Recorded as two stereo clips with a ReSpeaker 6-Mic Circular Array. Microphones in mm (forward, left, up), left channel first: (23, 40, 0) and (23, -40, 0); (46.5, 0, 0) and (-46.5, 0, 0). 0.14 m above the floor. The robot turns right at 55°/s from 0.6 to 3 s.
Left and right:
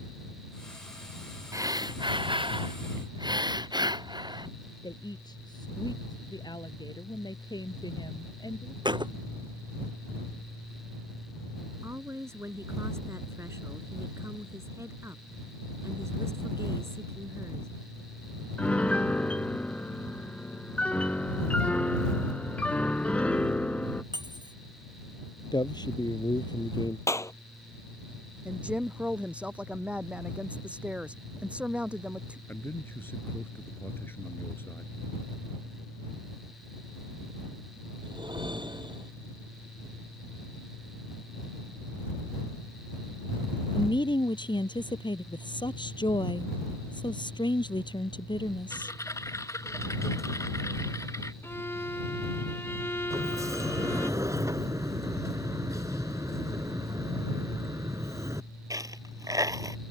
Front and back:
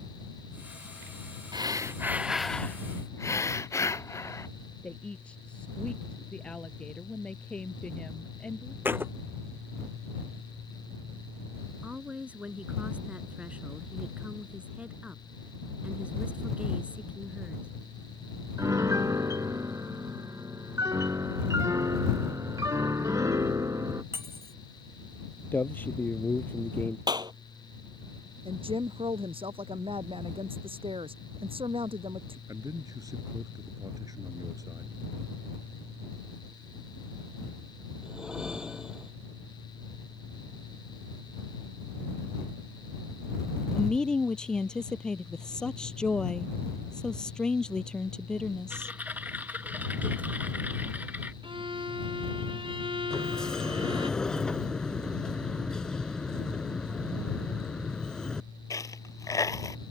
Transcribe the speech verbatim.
They each squeaked the alligator when they came to him and listened. Always when he crossed that threshold, he had come with his head up and his wistful gaze seeking hers. Doves should be removed from the game. And Jim hurled himself like a madman against the stairs and surmounted them with two... And didn't you sit close to the partition on your side? A meeting which he anticipated with such joy, so strangely turned to bitterness.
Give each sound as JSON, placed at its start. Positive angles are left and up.
{"t": 1.5, "sound": "breathing", "azimuth_deg": -140}
{"t": 4.8, "sound": "a woman speaking", "azimuth_deg": 75}
{"t": 8.8, "sound": "a thud", "azimuth_deg": -115}
{"t": 11.8, "sound": "a woman speaking", "azimuth_deg": -115}
{"t": 18.6, "sound": "a piano", "azimuth_deg": 155}
{"t": 24.1, "sound": "cutlery clinking", "azimuth_deg": -115}
{"t": 25.5, "sound": "a man speaking", "azimuth_deg": 70}
{"t": 27.1, "sound": "a clap", "azimuth_deg": 140}
{"t": 28.4, "sound": "a woman speaking", "azimuth_deg": -165}
{"t": 32.5, "sound": "a man speaking", "azimuth_deg": 145}
{"t": 38.0, "sound": "a whoosh", "azimuth_deg": -100}
{"t": 43.8, "sound": "a woman speaking", "azimuth_deg": 80}
{"t": 48.7, "sound": "typing on a keyboard", "azimuth_deg": 115}
{"t": 51.4, "sound": "a violin", "azimuth_deg": 150}
{"t": 53.1, "sound": "a sliding door", "azimuth_deg": -80}
{"t": 58.7, "sound": "a dropped coin", "azimuth_deg": -50}